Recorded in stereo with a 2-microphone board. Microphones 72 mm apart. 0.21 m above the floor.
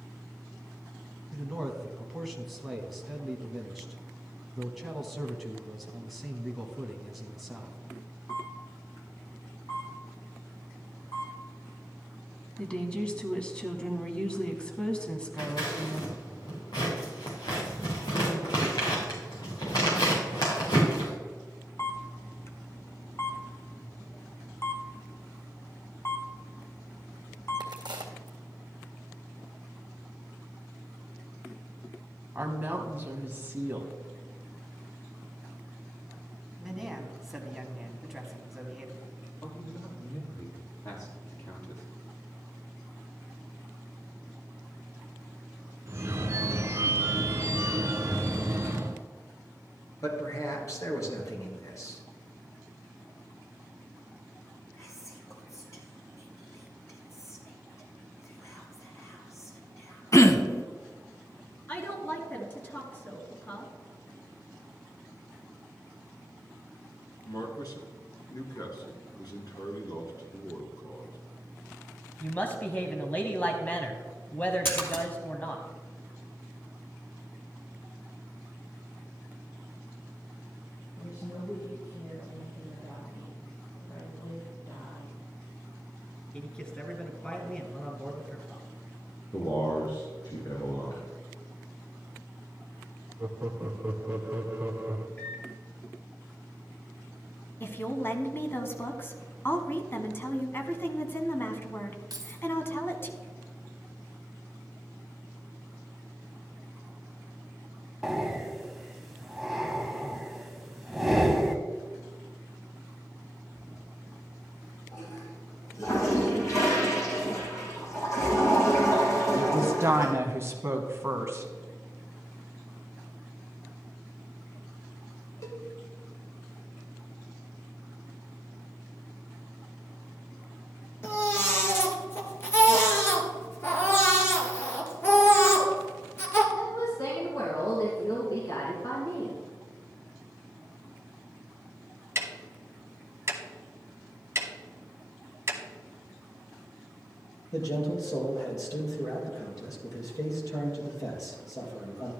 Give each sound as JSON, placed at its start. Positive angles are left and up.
{"t": 1.3, "sound": "a man speaking", "side_deg": 0, "distance_m": 1.2}
{"t": 8.3, "sound": "a camera shutter", "side_deg": 60, "distance_m": 5.0}
{"t": 12.6, "sound": "a woman speaking", "side_deg": 15, "distance_m": 1.3}
{"t": 15.4, "sound": "scissors", "side_deg": 85, "distance_m": 4.5}
{"t": 21.8, "sound": "a camera shutter", "side_deg": 40, "distance_m": 0.8}
{"t": 27.6, "sound": "a crack", "side_deg": -80, "distance_m": 1.8}
{"t": 32.4, "sound": "a woman speaking", "side_deg": -30, "distance_m": 1.2}
{"t": 36.6, "sound": "a man speaking", "side_deg": -5, "distance_m": 1.7}
{"t": 39.4, "sound": "a man speaking", "side_deg": 45, "distance_m": 5.0}
{"t": 45.9, "sound": "a phone ringing", "side_deg": -40, "distance_m": 1.3}
{"t": 50.0, "sound": "a man speaking", "side_deg": 50, "distance_m": 3.5}
{"t": 54.8, "sound": "whispering", "side_deg": 45, "distance_m": 4.0}
{"t": 60.1, "sound": "throat clearing", "side_deg": 45, "distance_m": 0.8}
{"t": 61.7, "sound": "a woman speaking", "side_deg": 30, "distance_m": 3.0}
{"t": 67.2, "sound": "a man speaking", "side_deg": 60, "distance_m": 3.0}
{"t": 72.2, "sound": "a woman speaking", "side_deg": 25, "distance_m": 1.1}
{"t": 74.7, "sound": "a splash", "side_deg": 30, "distance_m": 2.5}
{"t": 81.0, "sound": "a woman speaking", "side_deg": 60, "distance_m": 4.5}
{"t": 86.3, "sound": "a man speaking", "side_deg": 15, "distance_m": 3.5}
{"t": 89.3, "sound": "a man speaking", "side_deg": 65, "distance_m": 2.5}
{"t": 93.2, "sound": "laughter", "side_deg": -20, "distance_m": 1.2}
{"t": 95.2, "sound": "a microwave", "side_deg": 25, "distance_m": 2.5}
{"t": 97.6, "sound": "a woman speaking", "side_deg": 30, "distance_m": 1.3}
{"t": 102.1, "sound": "keys jangling", "side_deg": -60, "distance_m": 1.8}
{"t": 108.0, "sound": "breathing", "side_deg": -5, "distance_m": 1.0}
{"t": 113.5, "sound": "a toilet flushing", "side_deg": 50, "distance_m": 5.0}
{"t": 119.4, "sound": "a woman speaking", "side_deg": -40, "distance_m": 1.2}
{"t": 125.4, "sound": "a cowbell", "side_deg": 50, "distance_m": 1.2}
{"t": 131.0, "sound": "a baby crying", "side_deg": 35, "distance_m": 2.0}
{"t": 136.5, "sound": "a woman speaking", "side_deg": 55, "distance_m": 3.0}
{"t": 142.2, "sound": "ticking", "side_deg": -40, "distance_m": 1.4}
{"t": 147.5, "sound": "a man speaking", "side_deg": 50, "distance_m": 4.0}